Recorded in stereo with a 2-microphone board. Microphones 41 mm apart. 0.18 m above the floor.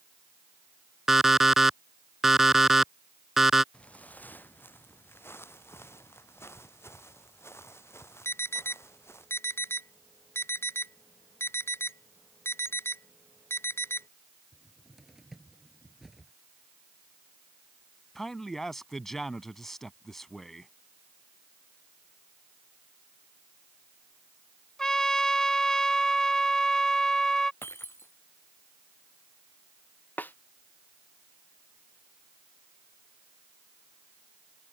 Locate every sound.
1.1 s an alarm clock: 5° right (ahead or behind)
3.7 s footsteps: 30° left (ahead or behind); by 9.2 s 85° left
8.2 s an alarm: 70° left (ahead or behind)
14.5 s a cupboard door: 10° right (ahead or behind)
18.1 s a man speaking: 5° left (ahead or behind)
24.8 s a trumpet: 10° left (ahead or behind)
27.6 s breaking glass: 65° left (ahead or behind)
30.2 s a snare drum: 45° left (ahead or behind)